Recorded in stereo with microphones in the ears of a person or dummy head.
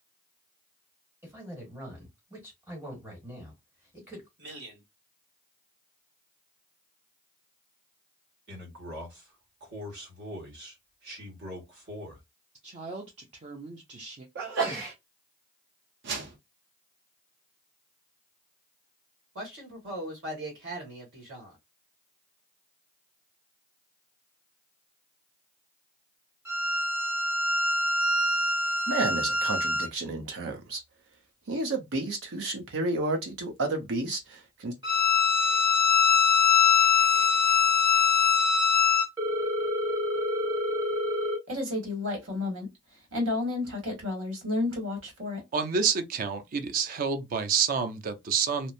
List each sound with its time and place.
1.2 s a man speaking: 10° right (ahead or behind), 1.3 m
4.4 s a man speaking: 70° right (ahead or behind), 1.7 m
8.5 s a man speaking: 70° right (ahead or behind), 1.8 m
12.6 s a woman speaking: 40° right (ahead or behind), 0.6 m
14.3 s a sneeze: 75° right (ahead or behind), 1.0 m
16.0 s a whoosh: 70° right (ahead or behind), 0.8 m
19.4 s a man speaking: 65° right (ahead or behind), 1.4 m
26.4 s a violin: 15° right (ahead or behind), 1.3 m
28.9 s a man speaking: 65° right (ahead or behind), 0.7 m
34.8 s a violin: 15° right (ahead or behind), 0.9 m
39.2 s a ringtone: 20° right (ahead or behind), 1.2 m
41.5 s a woman speaking: 85° right, 1.4 m
45.5 s a man speaking: 50° right (ahead or behind), 0.5 m